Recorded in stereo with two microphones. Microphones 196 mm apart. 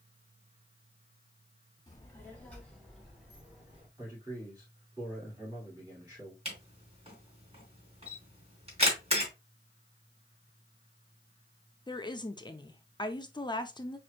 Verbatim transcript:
By degrees, Laura and her mother began to show. There isn't any. I used the last in the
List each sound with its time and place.
1.9 s a child speaking: 20° left (ahead or behind), 1.4 m; by 3.9 s 10° right (ahead or behind), 2.5 m
4.0 s a man speaking: 20° right (ahead or behind), 2.5 m
6.5 s a camera shutter: 35° right (ahead or behind), 2 m
11.9 s a woman speaking: 25° left (ahead or behind), 0.5 m